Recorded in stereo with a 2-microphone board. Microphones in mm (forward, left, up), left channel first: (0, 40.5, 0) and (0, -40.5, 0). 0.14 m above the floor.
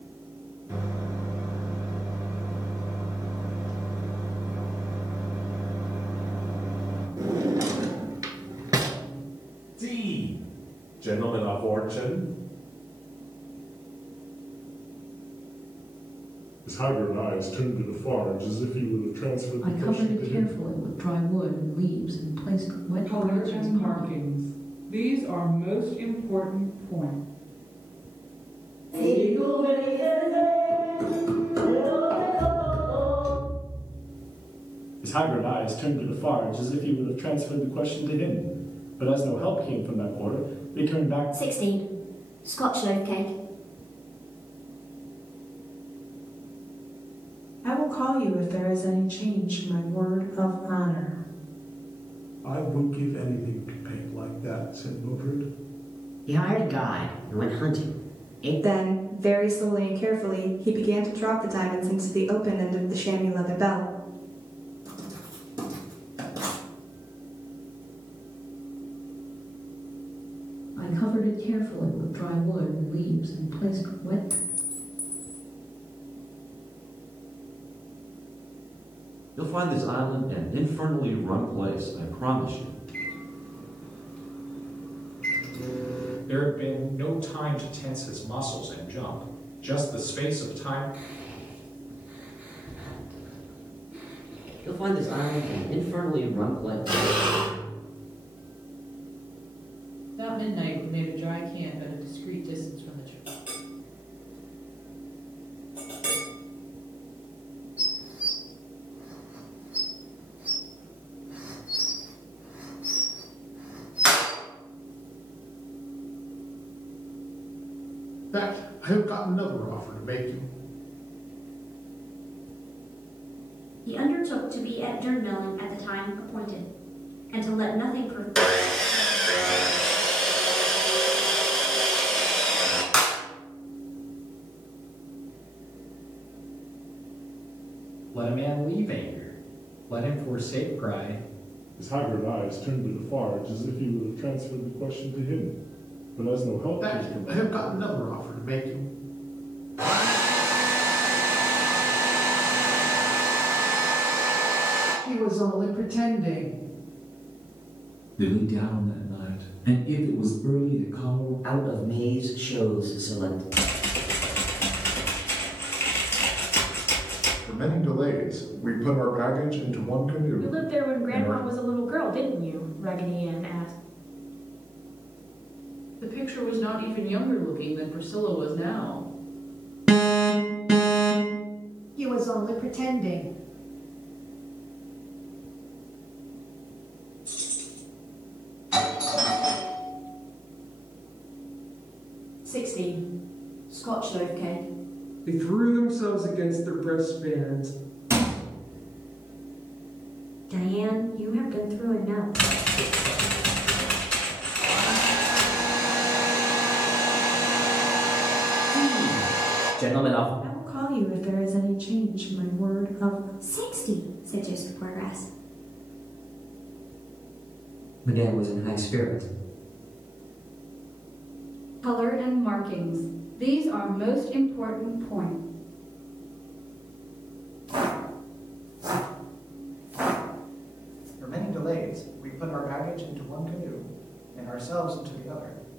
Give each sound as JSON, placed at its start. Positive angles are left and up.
{"t": 0.7, "sound": "a microwave", "side_deg": -40, "distance_m": 1.6}
{"t": 7.2, "sound": "a drawer", "side_deg": -45, "distance_m": 0.7}
{"t": 9.8, "sound": "a man speaking", "side_deg": -45, "distance_m": 2.5}
{"t": 16.7, "sound": "a man speaking", "side_deg": 30, "distance_m": 1.1}
{"t": 19.6, "sound": "a woman speaking", "side_deg": 10, "distance_m": 1.5}
{"t": 23.1, "sound": "a woman speaking", "side_deg": -20, "distance_m": 1.8}
{"t": 28.9, "sound": "laughter", "side_deg": -40, "distance_m": 2.0}
{"t": 32.4, "sound": "a thud", "side_deg": -75, "distance_m": 1.9}
{"t": 35.0, "sound": "a man speaking", "side_deg": 20, "distance_m": 1.1}
{"t": 41.3, "sound": "a woman speaking", "side_deg": 25, "distance_m": 1.0}
{"t": 47.6, "sound": "a woman speaking", "side_deg": 20, "distance_m": 1.8}
{"t": 52.4, "sound": "a man speaking", "side_deg": 25, "distance_m": 1.2}
{"t": 56.3, "sound": "a man speaking", "side_deg": -5, "distance_m": 1.6}
{"t": 58.6, "sound": "a woman speaking", "side_deg": -45, "distance_m": 1.6}
{"t": 64.8, "sound": "writing", "side_deg": -50, "distance_m": 1.7}
{"t": 70.8, "sound": "a woman speaking", "side_deg": 40, "distance_m": 1.4}
{"t": 74.3, "sound": "a clink", "side_deg": 5, "distance_m": 0.8}
{"t": 79.4, "sound": "a man speaking", "side_deg": -35, "distance_m": 1.3}
{"t": 82.9, "sound": "a microwave", "side_deg": 10, "distance_m": 1.0}
{"t": 86.3, "sound": "a man speaking", "side_deg": 15, "distance_m": 2.0}
{"t": 90.9, "sound": "whispering", "side_deg": -20, "distance_m": 1.2}
{"t": 94.7, "sound": "a man speaking", "side_deg": -5, "distance_m": 2.5}
{"t": 96.9, "sound": "breathing", "side_deg": -70, "distance_m": 2.0}
{"t": 100.2, "sound": "a woman speaking", "side_deg": -60, "distance_m": 2.5}
{"t": 103.3, "sound": "a clink", "side_deg": -20, "distance_m": 2.0}
{"t": 107.8, "sound": "dishes clattering", "side_deg": -20, "distance_m": 1.6}
{"t": 114.0, "sound": "a clap", "side_deg": -10, "distance_m": 2.0}
{"t": 118.3, "sound": "a man speaking", "side_deg": 30, "distance_m": 1.4}
{"t": 123.9, "sound": "a woman speaking", "side_deg": 25, "distance_m": 1.7}
{"t": 128.3, "sound": "sawing", "side_deg": 5, "distance_m": 0.9}
{"t": 132.9, "sound": "a clap", "side_deg": 10, "distance_m": 1.1}
{"t": 138.1, "sound": "a man speaking", "side_deg": 25, "distance_m": 1.1}
{"t": 141.8, "sound": "a man speaking", "side_deg": -35, "distance_m": 2.0}
{"t": 146.8, "sound": "a man speaking", "side_deg": 20, "distance_m": 1.1}
{"t": 149.8, "sound": "a hair dryer", "side_deg": -35, "distance_m": 1.3}
{"t": 155.1, "sound": "a woman speaking", "side_deg": -15, "distance_m": 1.3}
{"t": 158.2, "sound": "a man speaking", "side_deg": 40, "distance_m": 1.4}
{"t": 161.4, "sound": "a man speaking", "side_deg": 20, "distance_m": 1.8}
{"t": 163.5, "sound": "typing on a keyboard", "side_deg": 30, "distance_m": 1.0}
{"t": 167.5, "sound": "a man speaking", "side_deg": 10, "distance_m": 1.5}
{"t": 170.4, "sound": "a woman speaking", "side_deg": -10, "distance_m": 1.1}
{"t": 176.0, "sound": "a woman speaking", "side_deg": 25, "distance_m": 1.3}
{"t": 179.9, "sound": "an alarm", "side_deg": -10, "distance_m": 1.3}
{"t": 182.0, "sound": "a woman speaking", "side_deg": 10, "distance_m": 1.4}
{"t": 187.3, "sound": "keys jangling", "side_deg": 20, "distance_m": 1.5}
{"t": 188.7, "sound": "a doorbell", "side_deg": -10, "distance_m": 1.7}
{"t": 192.4, "sound": "a woman speaking", "side_deg": 20, "distance_m": 1.4}
{"t": 195.3, "sound": "a woman speaking", "side_deg": -10, "distance_m": 1.8}
{"t": 198.1, "sound": "a gunshot", "side_deg": -35, "distance_m": 0.8}
{"t": 200.5, "sound": "a woman speaking", "side_deg": -10, "distance_m": 1.3}
{"t": 202.3, "sound": "typing on a keyboard", "side_deg": 10, "distance_m": 1.1}
{"t": 204.6, "sound": "a hair dryer", "side_deg": -35, "distance_m": 2.0}
{"t": 208.7, "sound": "a man speaking", "side_deg": 10, "distance_m": 1.6}
{"t": 210.4, "sound": "a woman speaking", "side_deg": -15, "distance_m": 1.4}
{"t": 213.4, "sound": "a woman speaking", "side_deg": 35, "distance_m": 1.3}
{"t": 218.1, "sound": "a man speaking", "side_deg": 30, "distance_m": 1.4}
{"t": 221.8, "sound": "a woman speaking", "side_deg": 0, "distance_m": 1.8}
{"t": 227.7, "sound": "footsteps", "side_deg": -85, "distance_m": 1.6}
{"t": 231.2, "sound": "a man speaking", "side_deg": 0, "distance_m": 2.0}